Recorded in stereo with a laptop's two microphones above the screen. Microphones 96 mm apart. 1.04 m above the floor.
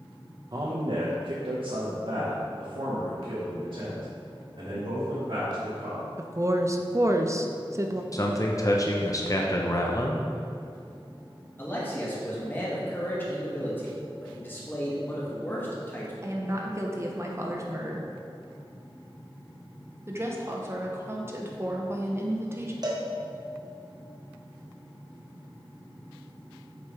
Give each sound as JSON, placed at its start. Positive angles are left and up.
{"t": 0.5, "sound": "a man speaking", "side_deg": -40, "distance_m": 0.6}
{"t": 6.2, "sound": "a woman speaking", "side_deg": -30, "distance_m": 0.5}
{"t": 8.1, "sound": "a man speaking", "side_deg": 40, "distance_m": 0.6}
{"t": 11.6, "sound": "a man speaking", "side_deg": 25, "distance_m": 1.2}
{"t": 16.2, "sound": "a woman speaking", "side_deg": -30, "distance_m": 0.8}
{"t": 20.1, "sound": "a woman speaking", "side_deg": -25, "distance_m": 0.7}
{"t": 22.8, "sound": "a cowbell", "side_deg": -45, "distance_m": 0.7}